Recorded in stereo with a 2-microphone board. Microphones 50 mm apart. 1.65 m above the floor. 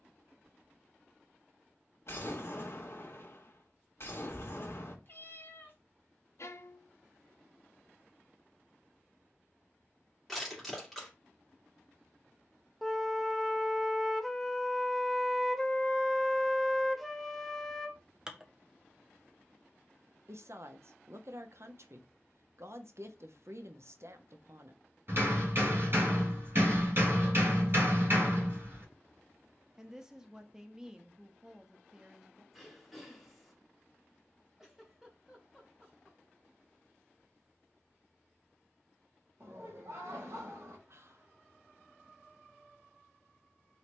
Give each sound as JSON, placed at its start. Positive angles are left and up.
{"t": 2.1, "sound": "an explosion", "side_deg": 55, "distance_m": 1.6}
{"t": 5.0, "sound": "a cat meowing", "side_deg": 40, "distance_m": 2.0}
{"t": 6.4, "sound": "a violin", "side_deg": 65, "distance_m": 0.5}
{"t": 10.3, "sound": "crushing", "side_deg": 0, "distance_m": 2.0}
{"t": 12.8, "sound": "a flute", "side_deg": 5, "distance_m": 0.6}
{"t": 18.3, "sound": "dishes clattering", "side_deg": -15, "distance_m": 0.7}
{"t": 20.3, "sound": "a woman speaking", "side_deg": -65, "distance_m": 0.6}
{"t": 25.1, "sound": "hammering", "side_deg": -50, "distance_m": 3.0}
{"t": 29.8, "sound": "a woman speaking", "side_deg": -10, "distance_m": 0.8}
{"t": 32.5, "sound": "throat clearing", "side_deg": -5, "distance_m": 3.0}
{"t": 34.6, "sound": "a giggle", "side_deg": -10, "distance_m": 1.7}
{"t": 39.4, "sound": "laughter", "side_deg": -60, "distance_m": 1.7}
{"t": 40.9, "sound": "whispering", "side_deg": -60, "distance_m": 0.7}